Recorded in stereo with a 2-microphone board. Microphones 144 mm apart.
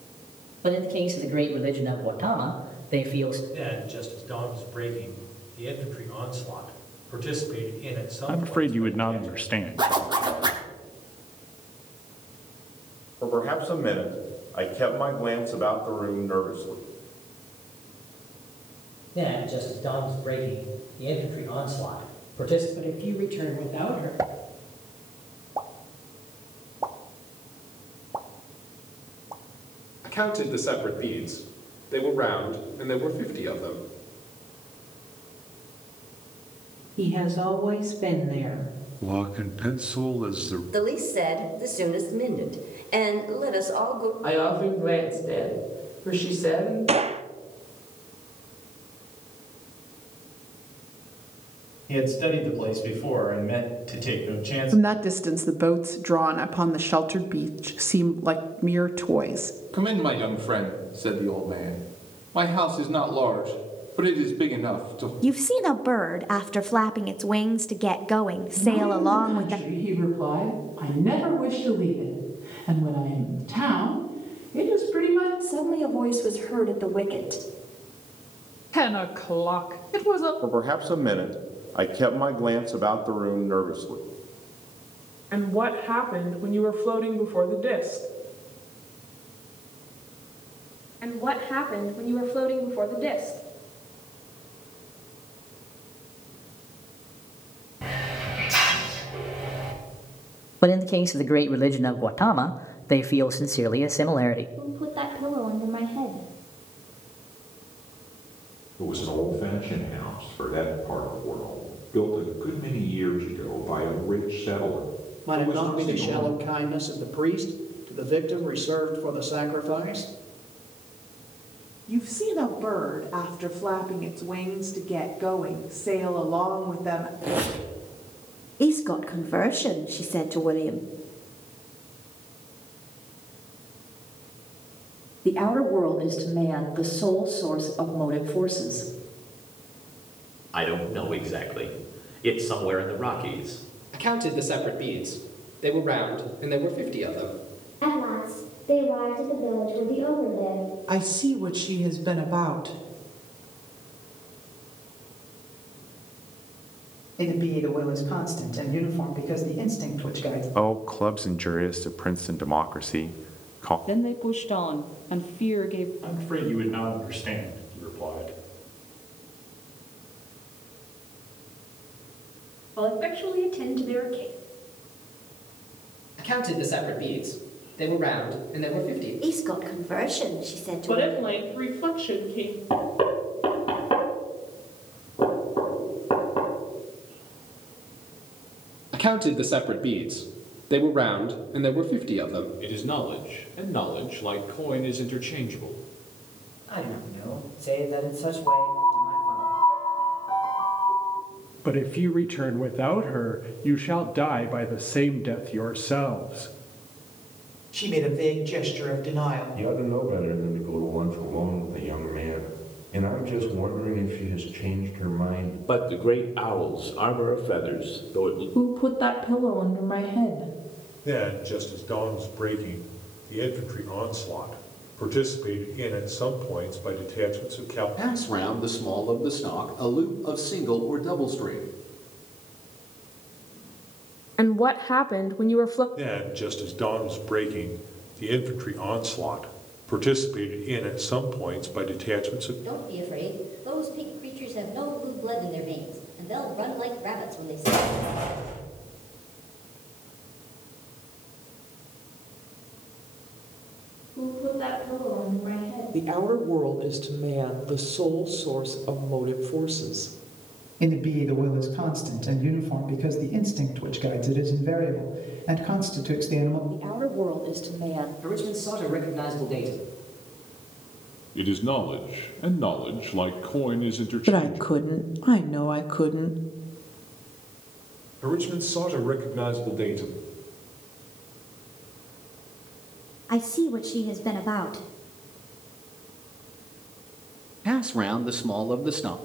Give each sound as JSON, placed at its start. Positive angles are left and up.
{"t": 0.6, "sound": "a man speaking", "side_deg": -70, "distance_m": 4.0}
{"t": 3.5, "sound": "a man speaking", "side_deg": 0, "distance_m": 6.0}
{"t": 8.3, "sound": "a man speaking", "side_deg": 10, "distance_m": 0.7}
{"t": 9.8, "sound": "a zipper", "side_deg": -30, "distance_m": 1.5}
{"t": 13.2, "sound": "a man speaking", "side_deg": 15, "distance_m": 2.5}
{"t": 19.1, "sound": "a man speaking", "side_deg": 35, "distance_m": 2.5}
{"t": 22.8, "sound": "a woman speaking", "side_deg": 75, "distance_m": 3.0}
{"t": 24.2, "sound": "a pop", "side_deg": -25, "distance_m": 0.8}
{"t": 30.0, "sound": "a man speaking", "side_deg": 20, "distance_m": 2.5}
{"t": 37.0, "sound": "a woman speaking", "side_deg": -60, "distance_m": 1.9}
{"t": 39.0, "sound": "a man speaking", "side_deg": -5, "distance_m": 1.0}
{"t": 40.7, "sound": "a woman speaking", "side_deg": -75, "distance_m": 2.0}
{"t": 44.2, "sound": "a woman speaking", "side_deg": 15, "distance_m": 7.5}
{"t": 46.9, "sound": "a gunshot", "side_deg": -45, "distance_m": 0.6}
{"t": 51.9, "sound": "a man speaking", "side_deg": 80, "distance_m": 5.5}
{"t": 54.7, "sound": "a woman speaking", "side_deg": -15, "distance_m": 0.7}
{"t": 59.7, "sound": "a man speaking", "side_deg": -35, "distance_m": 1.7}
{"t": 65.2, "sound": "a woman speaking", "side_deg": 5, "distance_m": 0.7}
{"t": 68.6, "sound": "a woman speaking", "side_deg": -10, "distance_m": 4.5}
{"t": 75.4, "sound": "a woman speaking", "side_deg": 15, "distance_m": 4.5}
{"t": 78.7, "sound": "a woman speaking", "side_deg": 20, "distance_m": 0.7}
{"t": 80.4, "sound": "a man speaking", "side_deg": -25, "distance_m": 1.0}
{"t": 85.3, "sound": "a woman speaking", "side_deg": -15, "distance_m": 2.5}
{"t": 91.0, "sound": "a woman speaking", "side_deg": 10, "distance_m": 4.0}
{"t": 97.8, "sound": "a hiss", "side_deg": 0, "distance_m": 4.5}
{"t": 100.6, "sound": "a man speaking", "side_deg": 20, "distance_m": 0.5}
{"t": 104.6, "sound": "a woman speaking", "side_deg": -35, "distance_m": 1.3}
{"t": 108.8, "sound": "a man speaking", "side_deg": 35, "distance_m": 2.0}
{"t": 115.3, "sound": "a man speaking", "side_deg": -45, "distance_m": 2.5}
{"t": 121.9, "sound": "a woman speaking", "side_deg": 0, "distance_m": 1.4}
{"t": 127.2, "sound": "a squeak", "side_deg": -10, "distance_m": 4.5}
{"t": 128.6, "sound": "a woman speaking", "side_deg": 15, "distance_m": 0.9}
{"t": 135.2, "sound": "a woman speaking", "side_deg": 10, "distance_m": 4.0}
{"t": 140.5, "sound": "a man speaking", "side_deg": 5, "distance_m": 1.8}
{"t": 143.9, "sound": "a man speaking", "side_deg": -65, "distance_m": 2.5}
{"t": 147.8, "sound": "a woman speaking", "side_deg": 50, "distance_m": 3.5}
{"t": 150.9, "sound": "a woman speaking", "side_deg": -30, "distance_m": 2.0}
{"t": 157.2, "sound": "a man speaking", "side_deg": 25, "distance_m": 4.0}
{"t": 160.6, "sound": "a man speaking", "side_deg": 10, "distance_m": 0.5}
{"t": 163.9, "sound": "a woman speaking", "side_deg": 50, "distance_m": 0.9}
{"t": 166.0, "sound": "a man speaking", "side_deg": -5, "distance_m": 5.5}
{"t": 172.8, "sound": "a woman speaking", "side_deg": 15, "distance_m": 7.5}
{"t": 176.2, "sound": "a man speaking", "side_deg": 80, "distance_m": 4.5}
{"t": 179.2, "sound": "a woman speaking", "side_deg": 0, "distance_m": 2.5}
{"t": 180.9, "sound": "a woman speaking", "side_deg": 70, "distance_m": 3.0}
{"t": 182.7, "sound": "knocking", "side_deg": 40, "distance_m": 5.0}
{"t": 188.9, "sound": "a man speaking", "side_deg": -35, "distance_m": 0.9}
{"t": 192.6, "sound": "a man speaking", "side_deg": 60, "distance_m": 1.6}
{"t": 196.7, "sound": "a man speaking", "side_deg": 45, "distance_m": 3.0}
{"t": 198.5, "sound": "a piano", "side_deg": 30, "distance_m": 1.2}
{"t": 201.7, "sound": "a woman speaking", "side_deg": 10, "distance_m": 0.8}
{"t": 207.7, "sound": "a man speaking", "side_deg": 0, "distance_m": 6.5}
{"t": 209.6, "sound": "a man speaking", "side_deg": -70, "distance_m": 4.0}
{"t": 215.7, "sound": "a man speaking", "side_deg": 40, "distance_m": 1.5}
{"t": 218.6, "sound": "a woman speaking", "side_deg": 35, "distance_m": 1.3}
{"t": 221.1, "sound": "a man speaking", "side_deg": 20, "distance_m": 2.5}
{"t": 228.0, "sound": "a man speaking", "side_deg": 25, "distance_m": 1.6}
{"t": 234.4, "sound": "a woman speaking", "side_deg": 25, "distance_m": 0.6}
{"t": 236.0, "sound": "a man speaking", "side_deg": -5, "distance_m": 1.5}
{"t": 242.6, "sound": "a woman speaking", "side_deg": -50, "distance_m": 4.5}
{"t": 247.7, "sound": "an explosion", "side_deg": 55, "distance_m": 6.5}
{"t": 254.2, "sound": "a woman speaking", "side_deg": 35, "distance_m": 7.0}
{"t": 255.9, "sound": "a woman speaking", "side_deg": -45, "distance_m": 1.7}
{"t": 260.8, "sound": "a man speaking", "side_deg": -75, "distance_m": 4.0}
{"t": 266.7, "sound": "a woman speaking", "side_deg": -40, "distance_m": 1.5}
{"t": 268.2, "sound": "a man speaking", "side_deg": 0, "distance_m": 5.5}
{"t": 271.4, "sound": "a man speaking", "side_deg": 40, "distance_m": 0.8}
{"t": 274.3, "sound": "a woman speaking", "side_deg": 35, "distance_m": 0.7}
{"t": 278.2, "sound": "a man speaking", "side_deg": -15, "distance_m": 2.5}
{"t": 283.3, "sound": "a woman speaking", "side_deg": 25, "distance_m": 0.9}
{"t": 287.6, "sound": "a man speaking", "side_deg": -5, "distance_m": 0.7}